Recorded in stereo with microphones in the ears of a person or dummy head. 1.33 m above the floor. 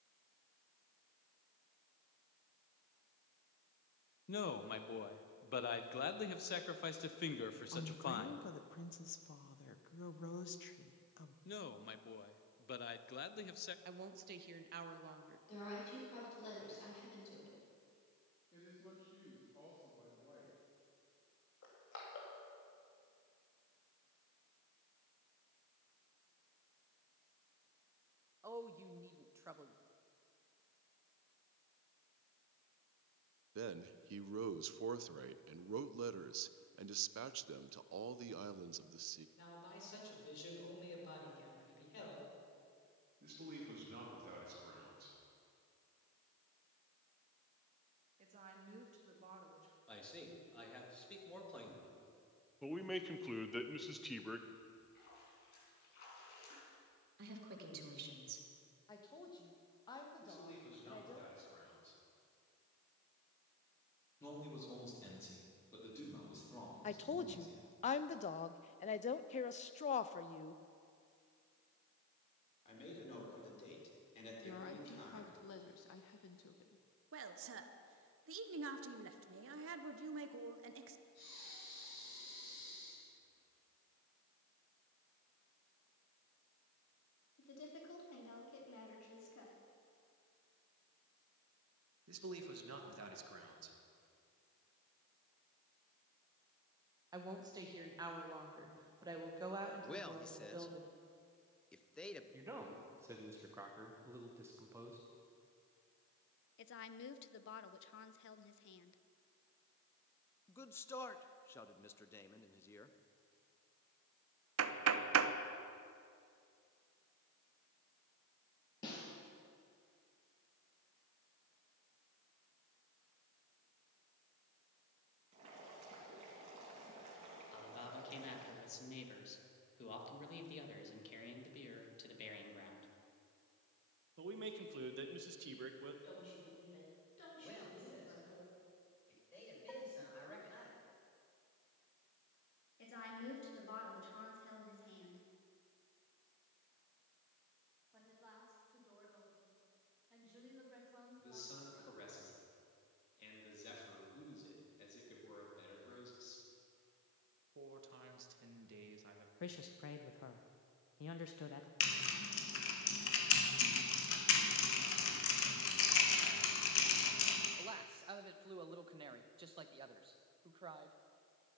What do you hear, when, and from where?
4.3 s a man speaking: 55° left (ahead or behind), 0.8 m
7.7 s a woman speaking: 60° left (ahead or behind), 0.8 m
11.4 s a man speaking: 50° left (ahead or behind), 0.6 m
13.8 s a woman speaking: 60° right (ahead or behind), 1.0 m
15.5 s a woman speaking: 40° left (ahead or behind), 6 m
18.5 s a woman speaking: 25° left (ahead or behind), 2.5 m
21.6 s crushing: 65° left (ahead or behind), 2.5 m
28.4 s a woman speaking: 10° right (ahead or behind), 0.7 m
33.5 s a man speaking: 75° right (ahead or behind), 0.5 m
39.4 s a man speaking: 70° left (ahead or behind), 3.5 m
43.2 s a man speaking: 45° right (ahead or behind), 3 m
48.2 s a woman speaking: 35° right (ahead or behind), 1.6 m
49.9 s a man speaking: 5° left (ahead or behind), 2.5 m
52.6 s a man speaking: 5° left (ahead or behind), 0.7 m
54.6 s a splash: 55° left (ahead or behind), 5.5 m
57.2 s a woman speaking: 55° right (ahead or behind), 2 m
58.9 s a woman speaking: 25° left (ahead or behind), 1.5 m
60.2 s a man speaking: 40° left (ahead or behind), 5 m
64.2 s a man speaking: 15° left (ahead or behind), 2.5 m
66.8 s a woman speaking: 40° left (ahead or behind), 0.5 m
72.7 s a man speaking: 35° left (ahead or behind), 3.5 m
74.4 s a woman speaking: 70° left (ahead or behind), 0.8 m
77.1 s a woman speaking: 70° right (ahead or behind), 0.9 m
81.2 s breathing: 80° left, 6 m
87.4 s a woman speaking: 80° left, 2.5 m
92.1 s a man speaking: 80° right, 1.4 m
97.1 s a woman speaking: 20° right (ahead or behind), 1.4 m
99.8 s a man speaking: 5° left (ahead or behind), 0.7 m
102.3 s a man speaking: 10° right (ahead or behind), 1.1 m
106.6 s a woman speaking: 65° left (ahead or behind), 0.7 m
110.5 s a man speaking: 20° left (ahead or behind), 0.6 m
114.6 s knocking: 75° right (ahead or behind), 0.7 m
118.8 s a snare drum: 20° left (ahead or behind), 6 m
125.3 s boiling: 35° right (ahead or behind), 3 m
127.5 s a man speaking: 40° left (ahead or behind), 1.4 m
134.2 s a man speaking: 65° right (ahead or behind), 1.0 m
136.0 s a woman speaking: 40° left (ahead or behind), 4 m
137.4 s a man speaking: 15° left (ahead or behind), 5.5 m
139.7 s dishes clattering: 5° left (ahead or behind), 1.5 m
142.8 s a woman speaking: 65° left (ahead or behind), 3 m
147.9 s a woman speaking: centre (ahead or behind), 3.5 m
151.2 s a man speaking: 45° left (ahead or behind), 2.5 m
157.6 s a man speaking: 70° right (ahead or behind), 1.0 m
159.4 s a man speaking: 75° left (ahead or behind), 0.6 m
161.8 s typing on a keyboard: 70° left (ahead or behind), 1.6 m
167.6 s a man speaking: 25° right (ahead or behind), 0.7 m